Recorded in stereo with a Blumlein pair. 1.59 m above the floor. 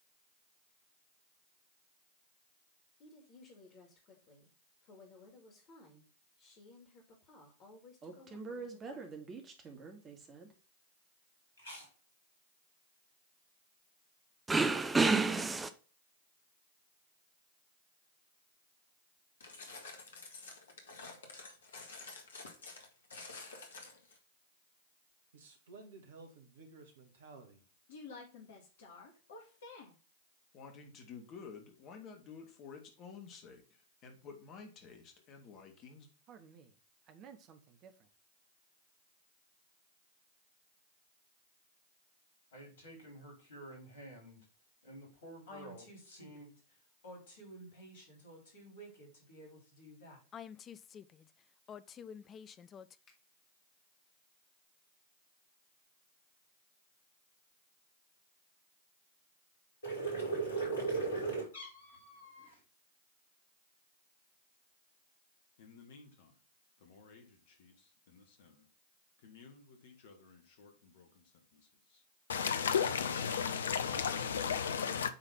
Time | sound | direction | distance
3.0 | a woman speaking | 35° left | 2.5 m
8.0 | a woman speaking | 25° right | 2.5 m
11.6 | chewing | 65° left | 5.5 m
14.5 | throat clearing | 10° right | 0.7 m
19.4 | keys jangling | 65° left | 1.7 m
25.3 | a man speaking | 60° right | 2 m
27.9 | a woman speaking | 60° left | 2.0 m
30.5 | a man speaking | 35° left | 2 m
36.3 | a man speaking | 35° right | 1.3 m
42.5 | a man speaking | 65° left | 5 m
45.5 | a woman speaking | 55° left | 4 m
50.3 | a woman speaking | 25° left | 0.5 m
53.1 | a finger snap | 30° left | 2 m
59.8 | boiling | 70° left | 5.5 m
61.5 | a cat meowing | 65° left | 4 m
65.6 | a man speaking | 55° left | 2 m
72.3 | a bird | 65° left | 0.6 m